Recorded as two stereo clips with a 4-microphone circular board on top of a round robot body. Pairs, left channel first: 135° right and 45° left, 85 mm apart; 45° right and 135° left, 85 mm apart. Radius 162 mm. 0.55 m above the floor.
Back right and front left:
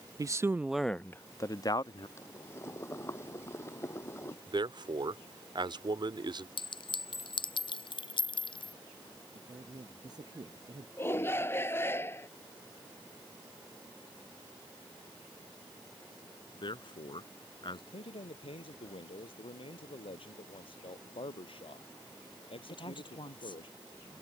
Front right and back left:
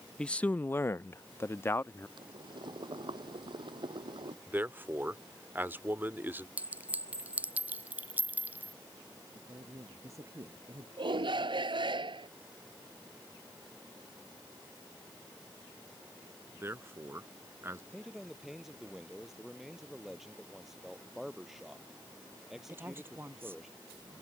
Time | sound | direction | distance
0.2 | a man speaking | 30° left | ?
2.2 | boiling | 165° left | ?
4.5 | a man speaking | 70° left | ?
6.6 | a clink | 155° right | ?
9.3 | a woman speaking | 80° left | ?
11.0 | a shout | 160° left | ?
16.5 | a man speaking | 165° right | ?
17.9 | a man speaking | 140° right | ?
22.7 | a woman speaking | 160° right | ?